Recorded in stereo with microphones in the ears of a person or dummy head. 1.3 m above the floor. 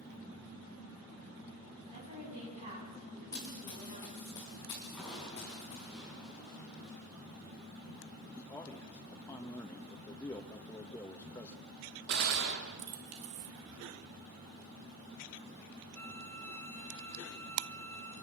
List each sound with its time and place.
1.9 s a woman speaking: 35° right (ahead or behind), 8.5 m
3.3 s running footsteps: 20° left (ahead or behind), 5 m; by 5.8 s 25° left (ahead or behind), 7 m
5.0 s crushing: centre (ahead or behind), 8.5 m
8.4 s a man speaking: 10° left (ahead or behind), 1.3 m
12.1 s a gunshot: 45° right (ahead or behind), 1.0 m
15.9 s a violin: 10° left (ahead or behind), 1.5 m